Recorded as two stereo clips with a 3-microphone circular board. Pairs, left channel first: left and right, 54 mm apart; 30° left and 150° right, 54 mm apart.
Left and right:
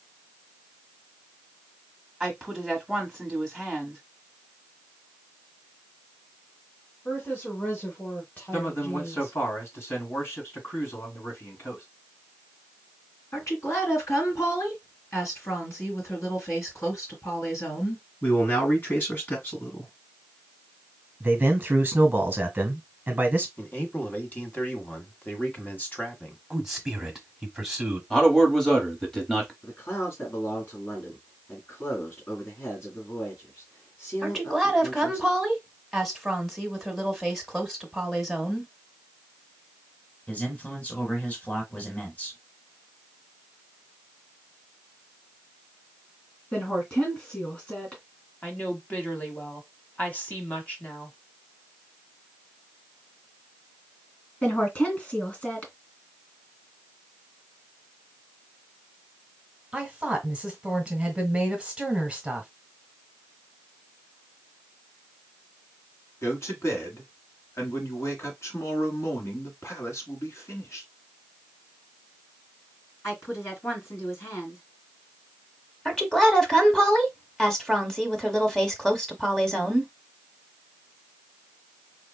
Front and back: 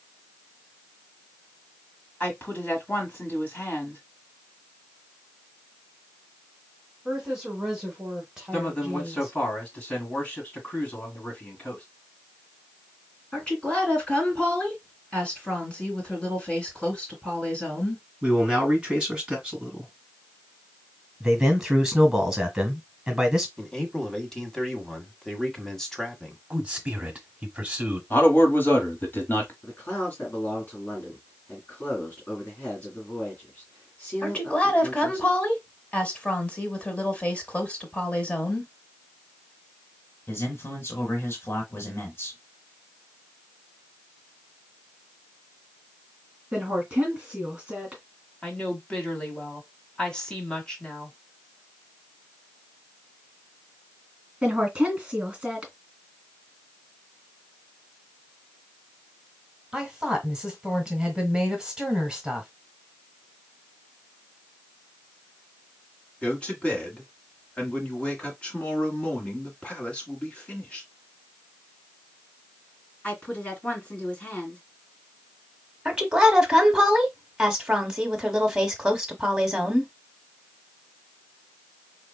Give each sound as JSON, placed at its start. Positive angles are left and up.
{"t": 2.2, "sound": "a woman speaking", "azimuth_deg": 10, "distance_m": 1.5}
{"t": 7.0, "sound": "a woman speaking", "azimuth_deg": 130, "distance_m": 1.3}
{"t": 8.5, "sound": "a man speaking", "azimuth_deg": 90, "distance_m": 2.5}
{"t": 13.3, "sound": "a woman speaking", "azimuth_deg": 105, "distance_m": 3.0}
{"t": 18.2, "sound": "a man speaking", "azimuth_deg": 130, "distance_m": 3.0}
{"t": 21.2, "sound": "a man speaking", "azimuth_deg": -100, "distance_m": 1.4}
{"t": 23.6, "sound": "a man speaking", "azimuth_deg": 105, "distance_m": 1.2}
{"t": 26.5, "sound": "a man speaking", "azimuth_deg": -165, "distance_m": 1.1}
{"t": 28.1, "sound": "a man speaking", "azimuth_deg": 15, "distance_m": 1.4}
{"t": 29.6, "sound": "a man speaking", "azimuth_deg": 80, "distance_m": 2.5}
{"t": 34.2, "sound": "a woman speaking", "azimuth_deg": 0, "distance_m": 1.0}
{"t": 40.3, "sound": "a man speaking", "azimuth_deg": 40, "distance_m": 1.7}
{"t": 46.5, "sound": "a woman speaking", "azimuth_deg": 145, "distance_m": 2.0}
{"t": 48.4, "sound": "a woman speaking", "azimuth_deg": 90, "distance_m": 1.4}
{"t": 54.4, "sound": "a woman speaking", "azimuth_deg": 140, "distance_m": 2.0}
{"t": 59.7, "sound": "a woman speaking", "azimuth_deg": -115, "distance_m": 1.5}
{"t": 66.2, "sound": "a man speaking", "azimuth_deg": 95, "distance_m": 1.7}
{"t": 73.0, "sound": "a woman speaking", "azimuth_deg": 90, "distance_m": 2.5}
{"t": 75.8, "sound": "a woman speaking", "azimuth_deg": 155, "distance_m": 1.0}